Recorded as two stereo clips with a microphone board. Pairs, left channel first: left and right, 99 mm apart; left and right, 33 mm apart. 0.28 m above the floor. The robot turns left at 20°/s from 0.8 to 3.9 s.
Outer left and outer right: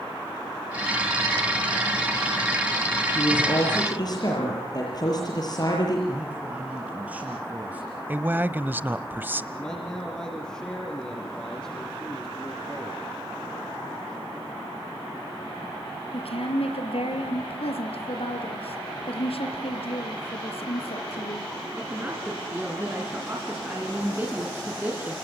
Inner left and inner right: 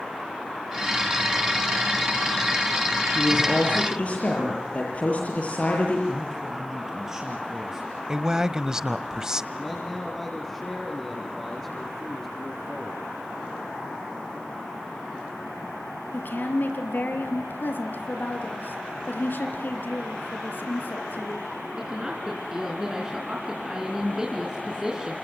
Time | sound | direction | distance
3.1 | a woman speaking | 55° left (ahead or behind) | 7.5 m
6.1 | a man speaking | 15° right (ahead or behind) | 5.5 m
8.1 | a man speaking | 20° right (ahead or behind) | 1.1 m
9.5 | a man speaking | 15° left (ahead or behind) | 6.5 m
16.1 | a woman speaking | 80° left | 4.5 m
21.8 | a woman speaking | 20° right (ahead or behind) | 4 m